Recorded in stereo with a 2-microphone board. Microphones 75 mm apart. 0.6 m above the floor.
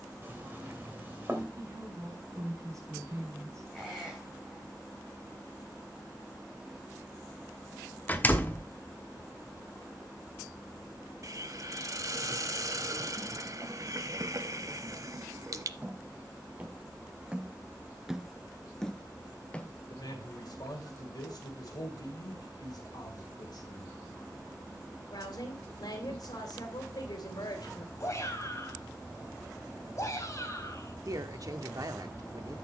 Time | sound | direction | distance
0.2 | knocking | 25° right (ahead or behind) | 2 m
1.6 | a woman speaking | 45° right (ahead or behind) | 4.5 m
3.7 | a squeak | centre (ahead or behind) | 4 m
8.1 | a door slam | 25° left (ahead or behind) | 0.8 m
11.2 | a hiss | 50° right (ahead or behind) | 0.6 m
15.8 | footsteps | 20° right (ahead or behind) | 1.4 m
19.9 | a man speaking | 70° left (ahead or behind) | 2.5 m
25.1 | a woman speaking | 65° left (ahead or behind) | 3 m
28.0 | a shout | 45° left (ahead or behind) | 3.5 m
31.1 | a man speaking | 55° right (ahead or behind) | 1.1 m